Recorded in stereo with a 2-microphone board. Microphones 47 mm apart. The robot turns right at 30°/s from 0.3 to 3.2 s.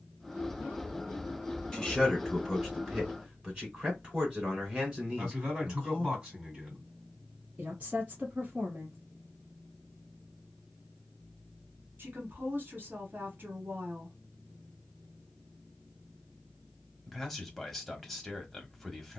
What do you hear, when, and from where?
1.7 s a man speaking: 10° left (ahead or behind), 2.5 m; by 6.2 s 30° right (ahead or behind), 2.5 m
5.2 s a man speaking: 20° right (ahead or behind), 2 m
7.6 s a woman speaking: 35° right (ahead or behind), 1.9 m
12.0 s a woman speaking: 50° right (ahead or behind), 1.7 m
17.1 s a man speaking: centre (ahead or behind), 1.0 m